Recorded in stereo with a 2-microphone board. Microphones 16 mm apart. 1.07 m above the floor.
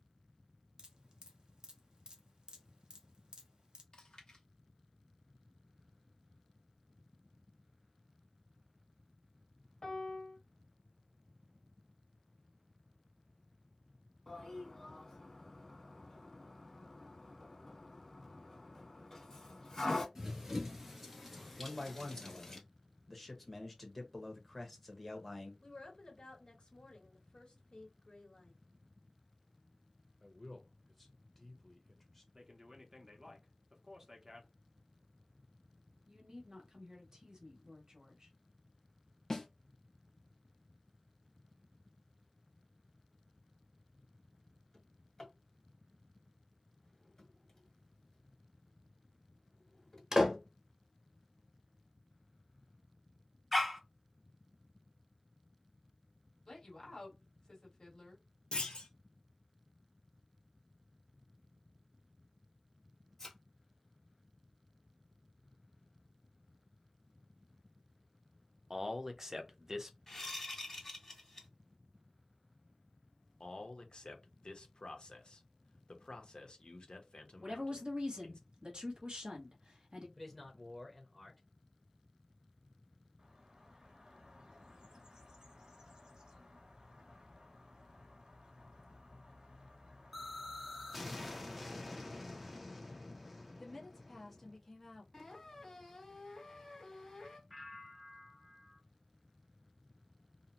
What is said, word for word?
One by one, however, the ships managed to dip below the crests of the outlying. We were up and about next morning in the first faint gray light. I will. It's deeply interesting. They can do anything they like. Of course they can. You need not come here to tease me, Lord George. Let you out, says the fiddler. All except this. All except this process. The process used at Phantom Whatever Mountain. Was the reason, the truth was shunned, and it... But is not war an art? The minutes passed and became out.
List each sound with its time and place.
0.8 s dripping: 70° right (ahead or behind), 0.7 m
3.9 s chewing: 60° left (ahead or behind), 0.9 m
9.8 s a piano: 65° left (ahead or behind), 1.2 m
14.3 s a toilet flushing: 25° left (ahead or behind), 1.4 m
20.1 s running footsteps: 25° right (ahead or behind), 1.3 m; by 22.6 s 30° left (ahead or behind), 1.2 m
21.6 s a man speaking: 5° left (ahead or behind), 1.0 m
25.6 s a woman speaking: 70° left (ahead or behind), 1.1 m
30.2 s a man speaking: 5° left (ahead or behind), 0.6 m
32.3 s a man speaking: 25° right (ahead or behind), 0.9 m
36.1 s a woman speaking: 45° right (ahead or behind), 1.1 m
39.3 s a snare drum: 25° left (ahead or behind), 0.9 m
44.7 s a drawer: 25° left (ahead or behind), 1.5 m
50.1 s a door slam: 30° right (ahead or behind), 0.9 m
53.5 s a dog barking: 10° right (ahead or behind), 0.7 m
56.5 s a woman speaking: 50° left (ahead or behind), 1.3 m
58.5 s a clunk: 75° left (ahead or behind), 1.0 m
63.2 s a thud: 25° left (ahead or behind), 1.5 m
68.7 s a man speaking: 20° right (ahead or behind), 0.6 m
70.1 s a whoosh: 20° left (ahead or behind), 1.4 m
73.4 s a man speaking: 75° left (ahead or behind), 0.8 m
77.4 s a woman speaking: 75° right (ahead or behind), 1.0 m
80.2 s a man speaking: centre (ahead or behind), 0.7 m
83.2 s a bird: 60° right (ahead or behind), 1.0 m
90.1 s an explosion: 10° right (ahead or behind), 0.6 m
93.6 s a woman speaking: 5° left (ahead or behind), 0.7 m
95.1 s a squeak: 30° left (ahead or behind), 1.4 m
97.5 s a bell: 5° right (ahead or behind), 0.6 m